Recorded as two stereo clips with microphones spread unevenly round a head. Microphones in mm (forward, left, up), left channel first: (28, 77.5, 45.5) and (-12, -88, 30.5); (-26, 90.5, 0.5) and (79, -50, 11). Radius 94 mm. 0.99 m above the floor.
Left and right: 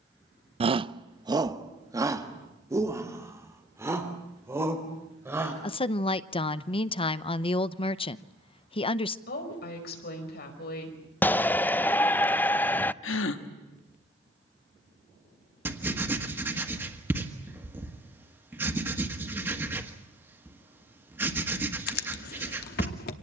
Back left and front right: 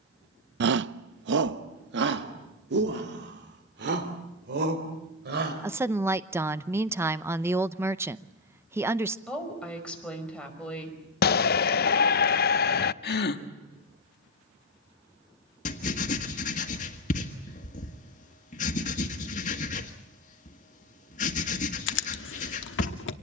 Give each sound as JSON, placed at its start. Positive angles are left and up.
{"t": 0.6, "sound": "a shout", "azimuth_deg": -60, "distance_m": 0.5}
{"t": 5.6, "sound": "a woman speaking", "azimuth_deg": 25, "distance_m": 0.7}
{"t": 9.3, "sound": "a woman speaking", "azimuth_deg": 45, "distance_m": 5.0}
{"t": 11.2, "sound": "a shout", "azimuth_deg": 160, "distance_m": 0.5}
{"t": 13.0, "sound": "a gasp", "azimuth_deg": 95, "distance_m": 1.1}
{"t": 15.7, "sound": "writing", "azimuth_deg": 180, "distance_m": 1.5}
{"t": 21.9, "sound": "writing", "azimuth_deg": 110, "distance_m": 1.0}